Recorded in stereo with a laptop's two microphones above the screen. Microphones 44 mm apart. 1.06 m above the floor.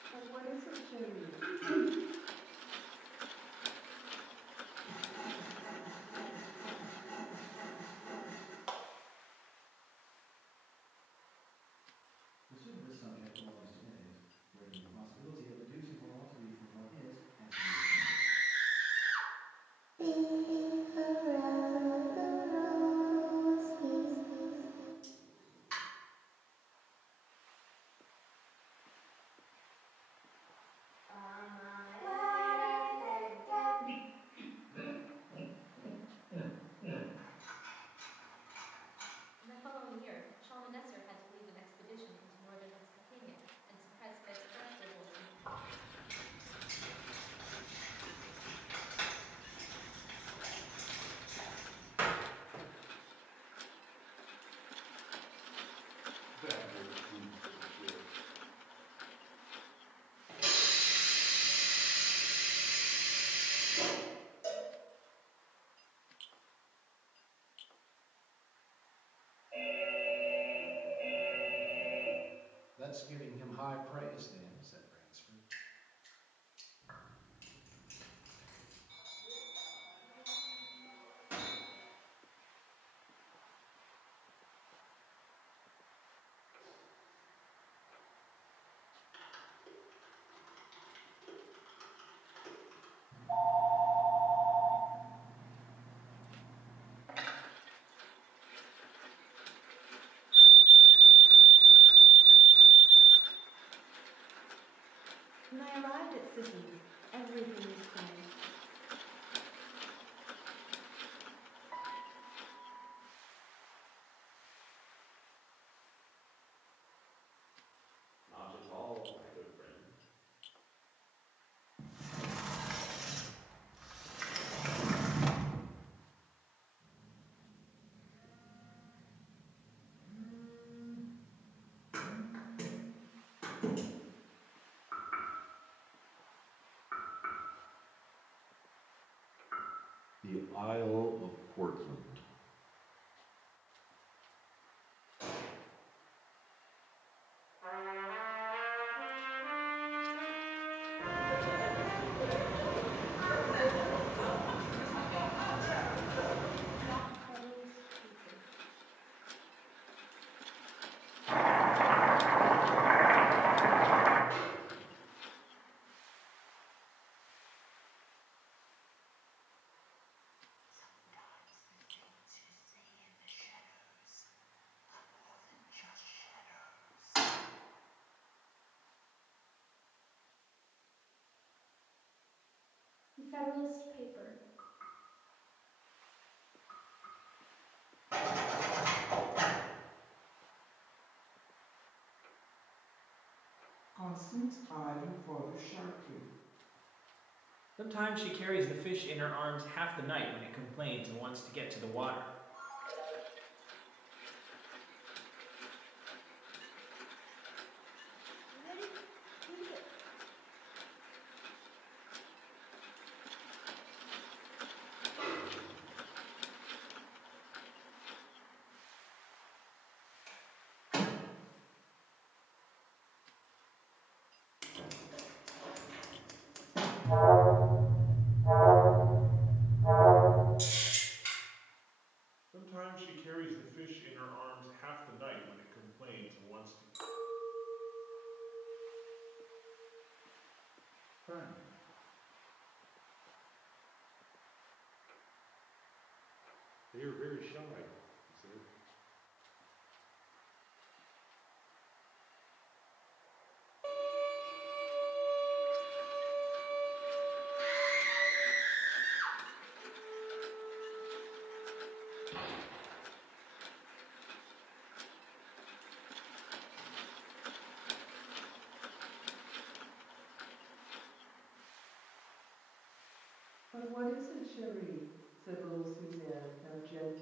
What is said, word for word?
What is it showing you? The superfluous subject belongs to infinite, where the possibility of deducing or altering from what is has to be extended. In the following year, Shalmaneser had to lead an expedition into northern Mesopotamia and suppress the express revolt. Bad boy seems for sure. That's giving him high praise, then, said Bransford. When I arrived at Sisson's, everything was quiet. Not at all, my good friend. The Isle of Portland. Very stupid. Sometimes the things you see in the shadows are more than just shadows. The Federalist paper. Constance eyed her father sharply. Sometimes she carries the fish in her arms half the night when it complains and wants to get to the water. Very curious. Sometimes she carries the fish in her arms half the night when it complains and wants to... Fern. They are very shy, he said. But what is it, Cherie? Said little Suzanne, now gently.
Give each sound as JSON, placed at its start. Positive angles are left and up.
{"t": 0.1, "sound": "a woman speaking", "side_deg": -5, "distance_m": 1.1}
{"t": 1.4, "sound": "throat clearing", "side_deg": 35, "distance_m": 1.1}
{"t": 4.8, "sound": "sawing", "side_deg": 55, "distance_m": 0.8}
{"t": 8.7, "sound": "a clap", "side_deg": -20, "distance_m": 0.6}
{"t": 12.5, "sound": "a man speaking", "side_deg": 10, "distance_m": 1.7}
{"t": 17.5, "sound": "a scream", "side_deg": -20, "distance_m": 0.7}
{"t": 20.0, "sound": "singing", "side_deg": -65, "distance_m": 0.5}
{"t": 25.0, "sound": "a pop", "side_deg": 25, "distance_m": 1.5}
{"t": 31.1, "sound": "singing", "side_deg": 80, "distance_m": 1.4}
{"t": 33.8, "sound": "a squeak", "side_deg": 35, "distance_m": 2.0}
{"t": 37.2, "sound": "a dropped coin", "side_deg": 45, "distance_m": 1.7}
{"t": 39.4, "sound": "a woman speaking", "side_deg": 15, "distance_m": 1.2}
{"t": 45.4, "sound": "keys jangling", "side_deg": 30, "distance_m": 1.7}
{"t": 52.0, "sound": "a door slam", "side_deg": -45, "distance_m": 0.9}
{"t": 56.4, "sound": "a man speaking", "side_deg": -50, "distance_m": 1.1}
{"t": 60.3, "sound": "a hiss", "side_deg": -30, "distance_m": 1.1}
{"t": 64.4, "sound": "a cowbell", "side_deg": 75, "distance_m": 1.4}
{"t": 69.5, "sound": "an alarm", "side_deg": -45, "distance_m": 1.2}
{"t": 72.8, "sound": "a man speaking", "side_deg": 20, "distance_m": 1.0}
{"t": 75.5, "sound": "dripping", "side_deg": -10, "distance_m": 0.9}
{"t": 76.8, "sound": "keys jangling", "side_deg": 80, "distance_m": 1.2}
{"t": 78.9, "sound": "a bell", "side_deg": 45, "distance_m": 1.2}
{"t": 81.3, "sound": "a gunshot", "side_deg": -45, "distance_m": 0.8}
{"t": 86.6, "sound": "typing on a keyboard", "side_deg": 10, "distance_m": 1.1}
{"t": 93.1, "sound": "a phone ringing", "side_deg": -70, "distance_m": 1.2}
{"t": 97.1, "sound": "cutlery clinking", "side_deg": -20, "distance_m": 0.6}
{"t": 100.3, "sound": "a fire alarm", "side_deg": 10, "distance_m": 1.4}
{"t": 105.5, "sound": "a woman speaking", "side_deg": -30, "distance_m": 0.5}
{"t": 111.7, "sound": "a piano", "side_deg": 10, "distance_m": 0.7}
{"t": 118.3, "sound": "a man speaking", "side_deg": 45, "distance_m": 1.5}
{"t": 121.8, "sound": "a sliding door", "side_deg": -5, "distance_m": 0.6}
{"t": 126.8, "sound": "a phone buzzing", "side_deg": 60, "distance_m": 2.0}
{"t": 131.9, "sound": "a thud", "side_deg": 25, "distance_m": 1.5}
{"t": 134.9, "sound": "knocking", "side_deg": 75, "distance_m": 1.3}
{"t": 140.2, "sound": "a man speaking", "side_deg": 30, "distance_m": 0.6}
{"t": 145.2, "sound": "a gunshot", "side_deg": 45, "distance_m": 1.9}
{"t": 147.6, "sound": "a trumpet", "side_deg": 45, "distance_m": 1.9}
{"t": 151.0, "sound": "laughter", "side_deg": 85, "distance_m": 1.1}
{"t": 157.1, "sound": "a woman speaking", "side_deg": -60, "distance_m": 0.9}
{"t": 161.3, "sound": "chopping", "side_deg": -5, "distance_m": 0.6}
{"t": 164.3, "sound": "a snare drum", "side_deg": 55, "distance_m": 0.9}
{"t": 170.7, "sound": "whispering", "side_deg": 60, "distance_m": 0.5}
{"t": 177.2, "sound": "a thud", "side_deg": -5, "distance_m": 0.9}
{"t": 183.2, "sound": "a woman speaking", "side_deg": 40, "distance_m": 1.9}
{"t": 184.6, "sound": "knocking", "side_deg": 80, "distance_m": 1.7}
{"t": 188.1, "sound": "a zipper", "side_deg": -55, "distance_m": 1.1}
{"t": 193.9, "sound": "a woman speaking", "side_deg": 80, "distance_m": 1.3}
{"t": 197.8, "sound": "a man speaking", "side_deg": -30, "distance_m": 0.6}
{"t": 202.5, "sound": "a ringtone", "side_deg": 70, "distance_m": 1.5}
{"t": 208.5, "sound": "a child speaking", "side_deg": 65, "distance_m": 0.6}
{"t": 215.2, "sound": "a snare drum", "side_deg": 30, "distance_m": 1.4}
{"t": 220.3, "sound": "a rattle", "side_deg": 10, "distance_m": 1.1}
{"t": 224.6, "sound": "scissors", "side_deg": 5, "distance_m": 0.9}
{"t": 227.0, "sound": "an alarm", "side_deg": -30, "distance_m": 1.1}
{"t": 230.6, "sound": "a camera shutter", "side_deg": 60, "distance_m": 1.7}
{"t": 232.5, "sound": "a man speaking", "side_deg": -65, "distance_m": 0.9}
{"t": 236.9, "sound": "a clink", "side_deg": -10, "distance_m": 1.1}
{"t": 241.3, "sound": "a man speaking", "side_deg": -35, "distance_m": 0.8}
{"t": 246.9, "sound": "a man speaking", "side_deg": -30, "distance_m": 0.7}
{"t": 253.8, "sound": "a violin", "side_deg": 30, "distance_m": 1.1}
{"t": 257.6, "sound": "a scream", "side_deg": 60, "distance_m": 1.3}
{"t": 259.8, "sound": "a flute", "side_deg": 50, "distance_m": 1.4}
{"t": 262.3, "sound": "a gunshot", "side_deg": -40, "distance_m": 0.7}
{"t": 266.8, "sound": "tapping", "side_deg": 30, "distance_m": 2.0}
{"t": 273.7, "sound": "a woman speaking", "side_deg": -10, "distance_m": 1.2}